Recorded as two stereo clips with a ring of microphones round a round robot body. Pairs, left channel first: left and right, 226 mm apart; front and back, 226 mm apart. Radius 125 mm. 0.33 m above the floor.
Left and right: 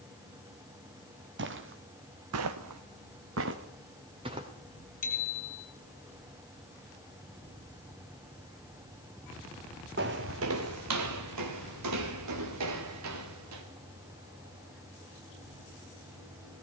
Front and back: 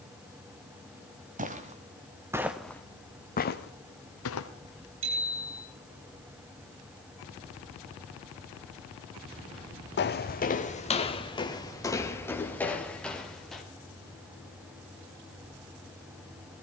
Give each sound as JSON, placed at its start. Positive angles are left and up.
{"t": 1.4, "sound": "footsteps", "azimuth_deg": -125, "distance_m": 2.0}
{"t": 5.0, "sound": "a bicycle bell", "azimuth_deg": 140, "distance_m": 6.0}
{"t": 10.0, "sound": "footsteps", "azimuth_deg": -40, "distance_m": 1.2}